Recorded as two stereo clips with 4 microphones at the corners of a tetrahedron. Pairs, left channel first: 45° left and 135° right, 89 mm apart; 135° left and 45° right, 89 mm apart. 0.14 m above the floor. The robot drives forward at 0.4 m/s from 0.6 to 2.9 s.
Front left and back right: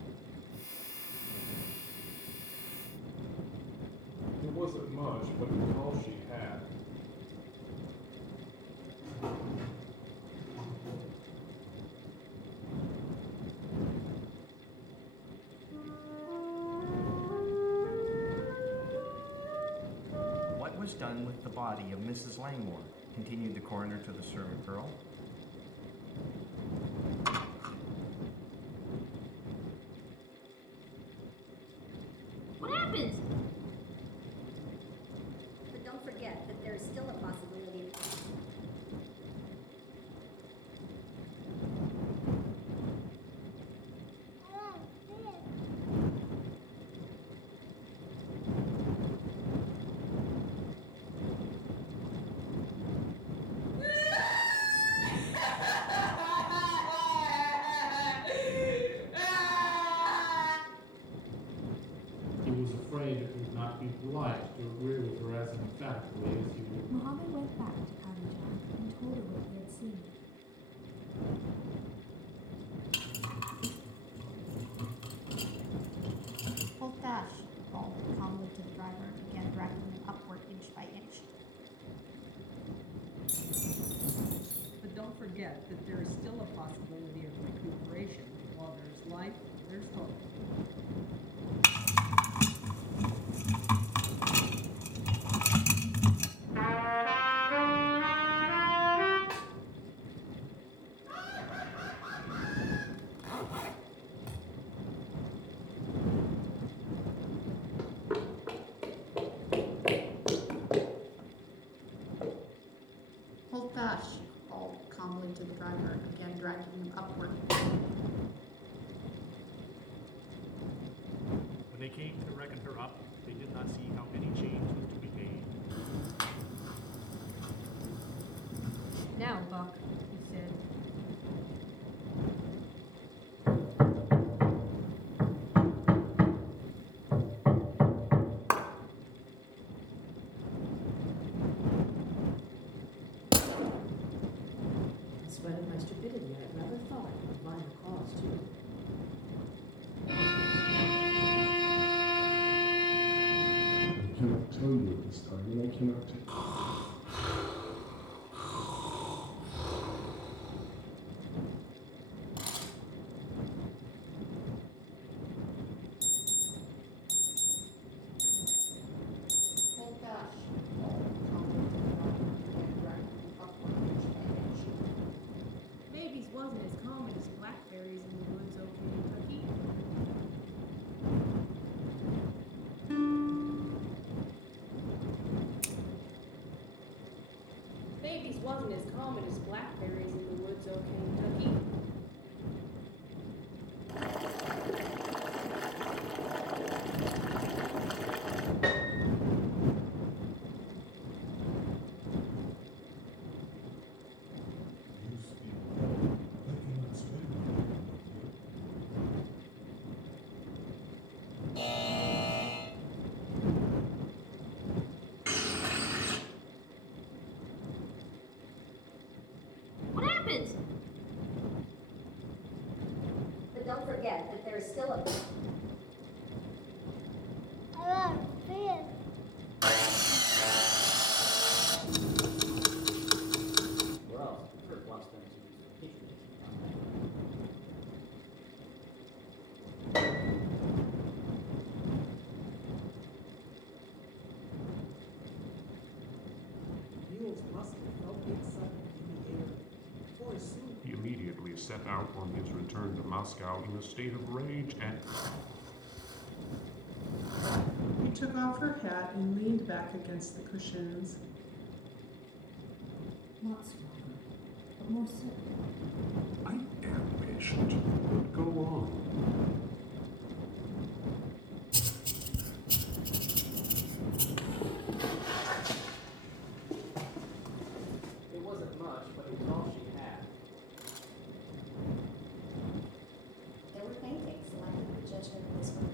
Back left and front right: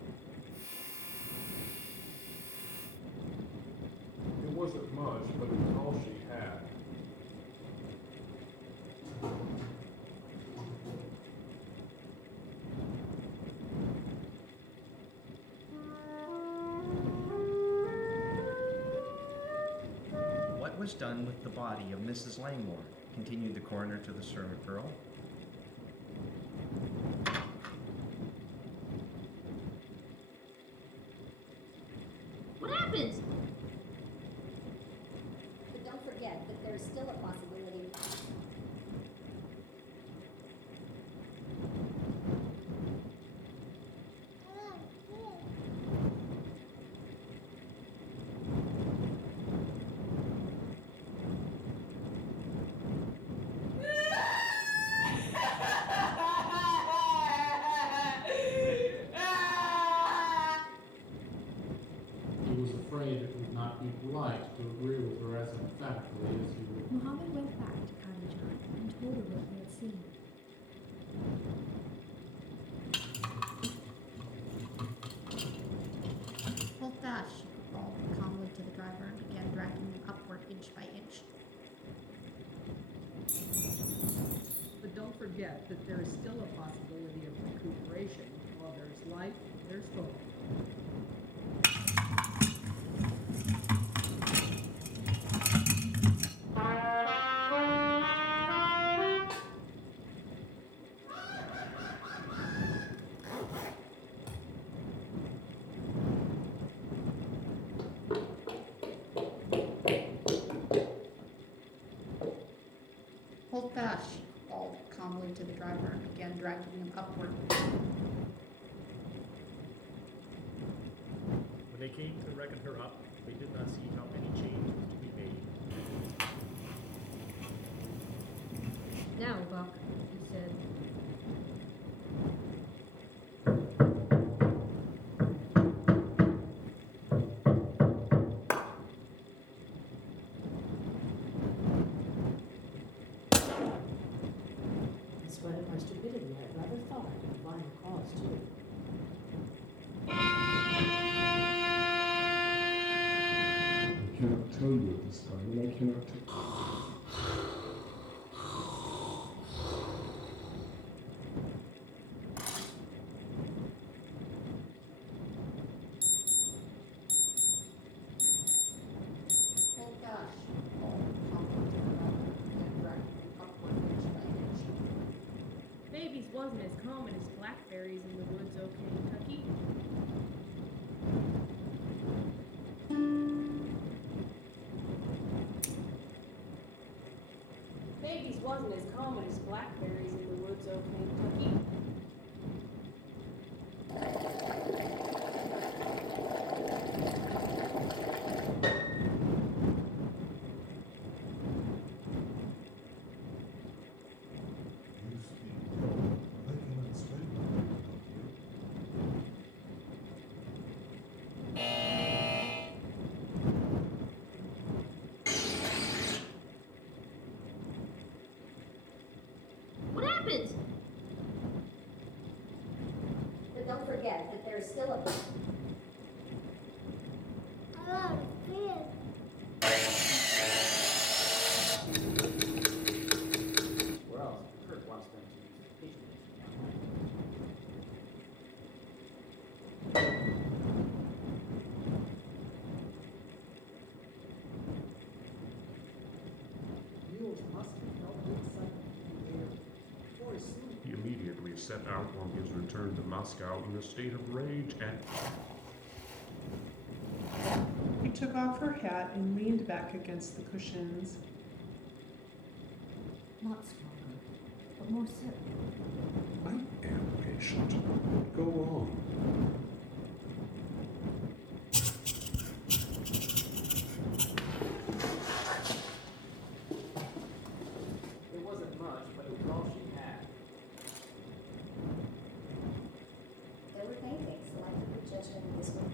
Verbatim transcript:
It wasn't much, but it was all she had. What was done with the body of Missus Langmore? Continued the coroner to the servant girl. What happened? But don't forget that there's still a possibility. It would not be polite to agree with her as emphatically as he would. Muhammad went back to Khadija and told her what he had seen. Hold dash, she called calmly to the driver and began dragging him upward inch by inch. But don't forget that there is still a possibility of recuperation. While there's life, there's hope. Hold fast, she called calmly to the driver and began dragging him upward. When they came to reckon her up, they did not see how any change was to be made. Now, Buck, he said. In spite of my stupidity, I rather thought I could find a cause, too. I cannot tell you at this time, and I cannot tell. Oh gosh! Babies wasn't as common as blackberries in the woods of Kentucky. Babies wasn't as common as blackberries in the woods of Kentucky. But don't forget that there is still a... Where else? Kirk wants them to use the patronage. Mules must have felt the excitement in the air. He immediately set out on his return to Moscow in a state of rage and... He took off her hat and leaned back against the cushions. Not stronger, but more certain. I am patient, but go on. It wasn't much, but it was all she had. There were paintings selected for judgment this week.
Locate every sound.
4.4 s a man speaking: 95° left, 4.5 m
9.0 s a drawer: 120° left, 7 m
15.7 s a flute: 95° left, 3 m
20.6 s a man speaking: 155° right, 1.1 m
27.2 s dishes clattering: 110° right, 0.9 m
32.6 s a woman speaking: 20° left, 1.5 m
35.7 s a woman speaking: 115° left, 2 m
37.9 s a camera shutter: 110° left, 3 m
44.4 s a child speaking: 165° left, 0.9 m
53.8 s crying: 65° left, 3 m
62.5 s a man speaking: 150° left, 3.5 m
66.9 s a woman speaking: 135° right, 1.3 m
72.9 s a rattle: 55° left, 1.2 m
76.8 s a woman speaking: 145° right, 1.1 m
83.3 s keys jangling: 130° left, 5 m
84.8 s a woman speaking: 90° right, 1.1 m
91.6 s a rattle: straight ahead, 0.6 m
96.5 s a trumpet: 110° left, 3.5 m
99.3 s a snare drum: 135° left, 4.5 m
101.1 s laughter: 125° left, 7 m
102.9 s a zipper: 95° left, 1.3 m
104.3 s a thud: 105° left, 4.5 m
107.8 s running footsteps: 145° left, 2.5 m; by 112.3 s 135° left, 5 m
113.5 s a woman speaking: 55° left, 1.9 m
117.5 s a snare drum: 125° left, 4.5 m
121.7 s a man speaking: 95° left, 1.2 m
125.7 s ticking: 25° left, 1.1 m
129.2 s a woman speaking: 175° left, 1.1 m
133.5 s hammering: 155° right, 0.9 m
138.5 s a clap: straight behind, 1.4 m
143.3 s a gunshot: 145° right, 1.0 m
145.2 s a woman speaking: 95° left, 3 m
150.1 s a violin: 50° left, 2.5 m
154.0 s a man speaking: 40° left, 2.5 m
156.3 s snoring: 125° left, 6 m
162.4 s a camera shutter: 70° left, 4 m
166.0 s an alarm: 135° left, 5.5 m
169.8 s a woman speaking: 100° left, 4.5 m
175.9 s a woman speaking: 120° right, 1.3 m
182.9 s a guitar: 145° left, 3.5 m
185.6 s scissors: 130° left, 0.8 m
188.0 s a woman speaking: 85° left, 3 m
193.9 s boiling: 135° left, 1.0 m
198.6 s a piano: 125° left, 6.5 m
205.0 s a man speaking: 80° left, 5 m
211.6 s a buzzer: 60° left, 3.5 m
215.3 s a bird: 170° left, 1.6 m
219.9 s a woman speaking: 80° left, 1.0 m
223.5 s a woman speaking: 130° left, 8 m
225.1 s a snare drum: 80° left, 2.5 m
227.7 s a child speaking: 160° left, 0.8 m
229.6 s sawing: 130° right, 1.2 m
231.9 s ticking: 70° left, 0.5 m
234.1 s a man speaking: 90° left, 4.5 m
239.9 s a piano: 125° left, 3.5 m
246.9 s a woman speaking: 135° left, 4 m
250.8 s a man speaking: 85° left, 1.0 m
255.0 s a zipper: 155° right, 1.3 m
258.0 s a woman speaking: 55° left, 2.5 m
263.4 s a woman speaking: 50° left, 3.5 m
266.4 s a man speaking: 170° left, 1.7 m
271.7 s writing: 145° right, 1.0 m
274.4 s footsteps: 45° left, 0.7 m; by 278.1 s 105° left, 4 m
278.3 s a man speaking: 95° left, 6 m
280.8 s a camera shutter: 75° left, 1.7 m
283.7 s a woman speaking: 115° left, 7.5 m